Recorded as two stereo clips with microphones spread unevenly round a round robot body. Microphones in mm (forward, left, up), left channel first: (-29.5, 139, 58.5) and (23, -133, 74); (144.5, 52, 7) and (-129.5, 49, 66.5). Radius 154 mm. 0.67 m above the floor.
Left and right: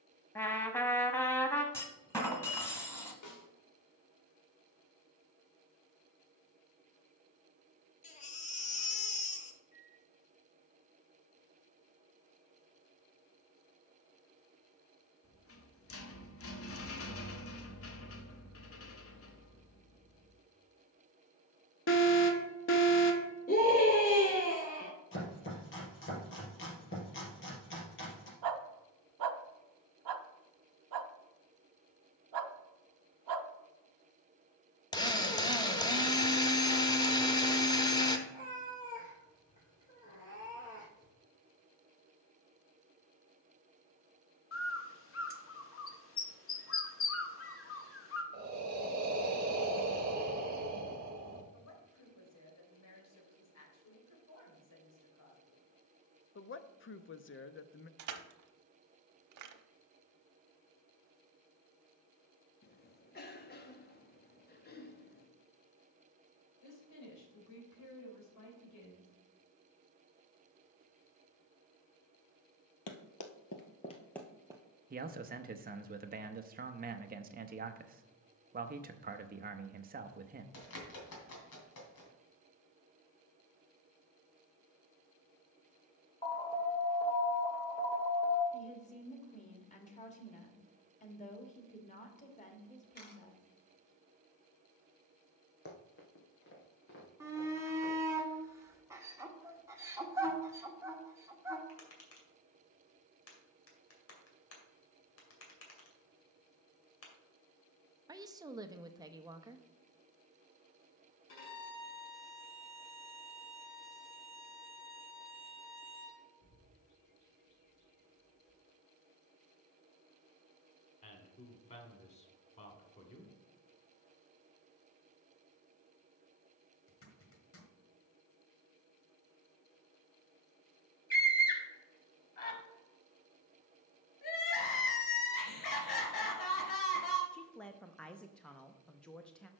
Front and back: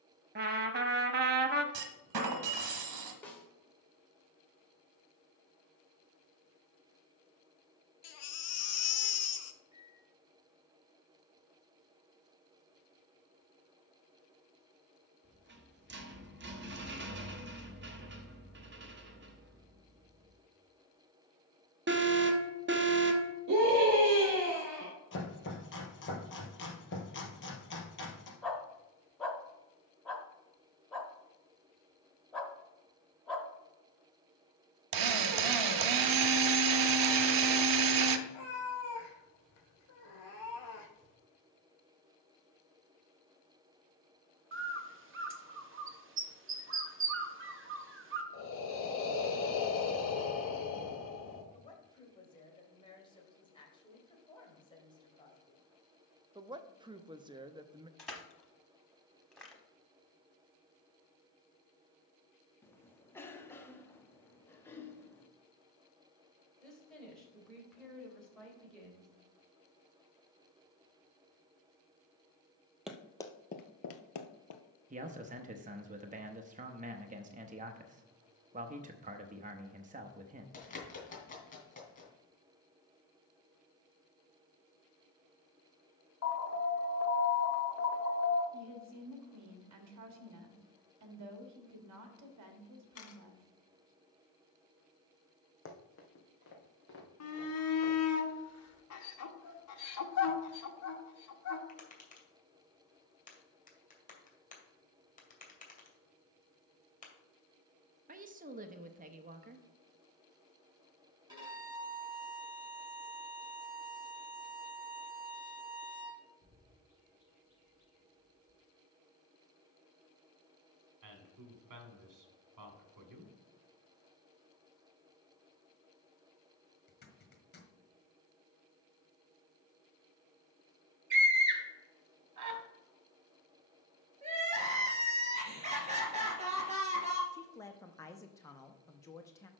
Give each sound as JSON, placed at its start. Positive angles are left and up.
{"t": 0.3, "sound": "a trumpet", "azimuth_deg": -175, "distance_m": 0.6}
{"t": 1.7, "sound": "a clunk", "azimuth_deg": -175, "distance_m": 1.2}
{"t": 3.2, "sound": "a snare drum", "azimuth_deg": 80, "distance_m": 1.9}
{"t": 8.0, "sound": "a baby crying", "azimuth_deg": 35, "distance_m": 0.9}
{"t": 9.7, "sound": "a microwave", "azimuth_deg": 95, "distance_m": 2.5}
{"t": 15.2, "sound": "a rattle", "azimuth_deg": 125, "distance_m": 1.1}
{"t": 21.9, "sound": "an alarm", "azimuth_deg": 130, "distance_m": 1.3}
{"t": 23.5, "sound": "a scream", "azimuth_deg": 155, "distance_m": 2.5}
{"t": 25.1, "sound": "chopping", "azimuth_deg": 50, "distance_m": 3.0}
{"t": 28.4, "sound": "a dog barking", "azimuth_deg": -90, "distance_m": 0.8}
{"t": 34.9, "sound": "a drill", "azimuth_deg": 175, "distance_m": 0.8}
{"t": 38.3, "sound": "a cat meowing", "azimuth_deg": 35, "distance_m": 3.0}
{"t": 44.5, "sound": "a bird", "azimuth_deg": 130, "distance_m": 1.2}
{"t": 48.3, "sound": "breathing", "azimuth_deg": -25, "distance_m": 1.9}
{"t": 51.5, "sound": "a woman speaking", "azimuth_deg": 70, "distance_m": 2.5}
{"t": 56.4, "sound": "a woman speaking", "azimuth_deg": 100, "distance_m": 0.7}
{"t": 58.0, "sound": "crushing", "azimuth_deg": -95, "distance_m": 0.8}
{"t": 62.6, "sound": "a cough", "azimuth_deg": 65, "distance_m": 1.1}
{"t": 66.6, "sound": "a woman speaking", "azimuth_deg": 85, "distance_m": 3.5}
{"t": 72.9, "sound": "running footsteps", "azimuth_deg": 100, "distance_m": 1.1}
{"t": 74.9, "sound": "a man speaking", "azimuth_deg": -115, "distance_m": 0.6}
{"t": 80.5, "sound": "a bird", "azimuth_deg": 65, "distance_m": 2.5}
{"t": 86.2, "sound": "an alarm", "azimuth_deg": 30, "distance_m": 2.0}
{"t": 88.5, "sound": "a woman speaking", "azimuth_deg": 160, "distance_m": 1.7}
{"t": 93.0, "sound": "a camera shutter", "azimuth_deg": 40, "distance_m": 1.9}
{"t": 95.7, "sound": "running footsteps", "azimuth_deg": 45, "distance_m": 2.0}
{"t": 97.2, "sound": "a shout", "azimuth_deg": 0, "distance_m": 1.7}
{"t": 101.7, "sound": "tapping", "azimuth_deg": 60, "distance_m": 2.5}
{"t": 108.1, "sound": "a woman speaking", "azimuth_deg": -140, "distance_m": 0.7}
{"t": 111.3, "sound": "a violin", "azimuth_deg": 105, "distance_m": 3.5}
{"t": 116.4, "sound": "a bird", "azimuth_deg": 95, "distance_m": 4.0}
{"t": 121.0, "sound": "a man speaking", "azimuth_deg": 165, "distance_m": 1.8}
{"t": 126.9, "sound": "a zipper", "azimuth_deg": 55, "distance_m": 1.6}
{"t": 131.1, "sound": "a scream", "azimuth_deg": 160, "distance_m": 2.0}
{"t": 134.2, "sound": "crying", "azimuth_deg": 120, "distance_m": 2.0}
{"t": 137.3, "sound": "a woman speaking", "azimuth_deg": 25, "distance_m": 0.7}